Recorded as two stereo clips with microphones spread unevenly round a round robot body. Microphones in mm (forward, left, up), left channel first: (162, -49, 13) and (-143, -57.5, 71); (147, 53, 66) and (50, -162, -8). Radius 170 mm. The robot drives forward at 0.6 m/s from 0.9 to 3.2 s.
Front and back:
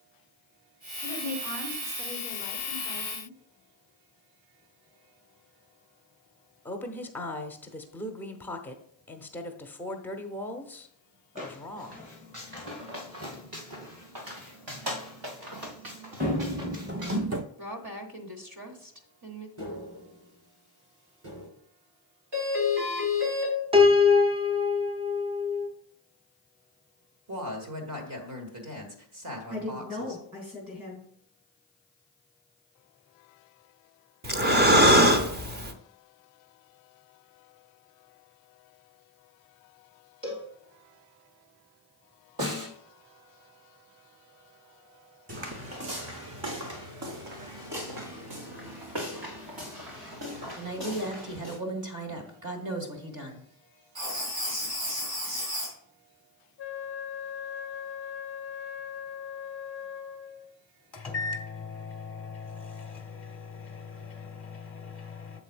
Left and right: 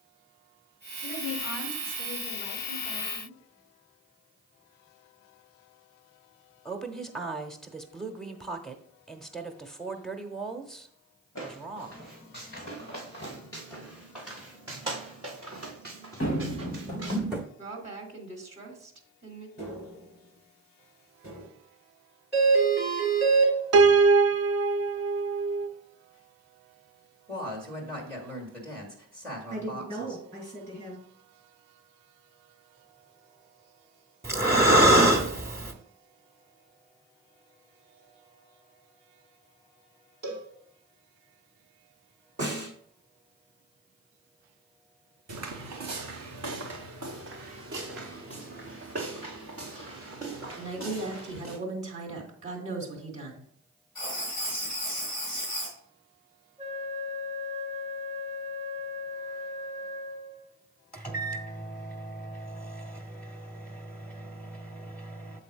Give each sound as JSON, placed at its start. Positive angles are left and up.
{"t": 1.0, "sound": "a woman speaking", "azimuth_deg": 45, "distance_m": 1.4}
{"t": 6.7, "sound": "a woman speaking", "azimuth_deg": -55, "distance_m": 0.9}
{"t": 11.3, "sound": "footsteps", "azimuth_deg": 115, "distance_m": 2.5}
{"t": 16.2, "sound": "running footsteps", "azimuth_deg": 120, "distance_m": 1.5}
{"t": 17.6, "sound": "a woman speaking", "azimuth_deg": -160, "distance_m": 1.5}
{"t": 19.6, "sound": "tapping", "azimuth_deg": 140, "distance_m": 3.5}
{"t": 22.3, "sound": "a doorbell", "azimuth_deg": 165, "distance_m": 4.5}
{"t": 23.7, "sound": "a piano", "azimuth_deg": -105, "distance_m": 0.6}
{"t": 27.3, "sound": "a woman speaking", "azimuth_deg": 165, "distance_m": 1.8}
{"t": 29.5, "sound": "a woman speaking", "azimuth_deg": 120, "distance_m": 4.5}
{"t": 34.2, "sound": "breathing", "azimuth_deg": -135, "distance_m": 0.8}
{"t": 40.2, "sound": "a cowbell", "azimuth_deg": -175, "distance_m": 3.0}
{"t": 42.4, "sound": "a snare drum", "azimuth_deg": 175, "distance_m": 3.5}
{"t": 45.3, "sound": "footsteps", "azimuth_deg": -130, "distance_m": 2.0}
{"t": 50.6, "sound": "a woman speaking", "azimuth_deg": -165, "distance_m": 2.0}
{"t": 54.0, "sound": "writing", "azimuth_deg": 145, "distance_m": 3.0}
{"t": 56.6, "sound": "a flute", "azimuth_deg": -110, "distance_m": 1.6}
{"t": 60.9, "sound": "a microwave", "azimuth_deg": -50, "distance_m": 1.2}